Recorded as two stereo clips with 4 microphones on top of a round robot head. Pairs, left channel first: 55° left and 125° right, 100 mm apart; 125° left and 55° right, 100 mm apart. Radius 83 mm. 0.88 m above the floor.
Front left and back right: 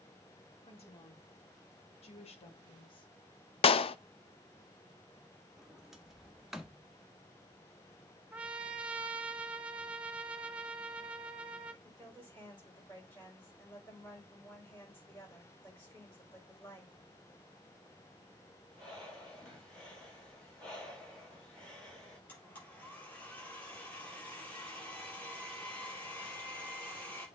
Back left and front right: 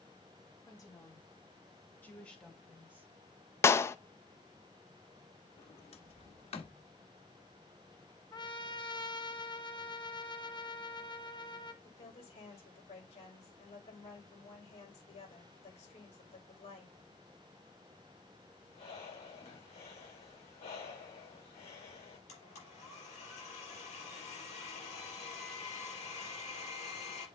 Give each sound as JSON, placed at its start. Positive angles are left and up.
{"t": 0.7, "sound": "a woman speaking", "azimuth_deg": 75, "distance_m": 2.5}
{"t": 3.6, "sound": "a clap", "azimuth_deg": 65, "distance_m": 0.5}
{"t": 5.6, "sound": "a sliding door", "azimuth_deg": 145, "distance_m": 1.2}
{"t": 8.3, "sound": "a trumpet", "azimuth_deg": 155, "distance_m": 1.1}
{"t": 11.8, "sound": "a woman speaking", "azimuth_deg": 125, "distance_m": 5.5}
{"t": 18.7, "sound": "breathing", "azimuth_deg": 130, "distance_m": 4.0}
{"t": 22.3, "sound": "a blender", "azimuth_deg": 125, "distance_m": 4.0}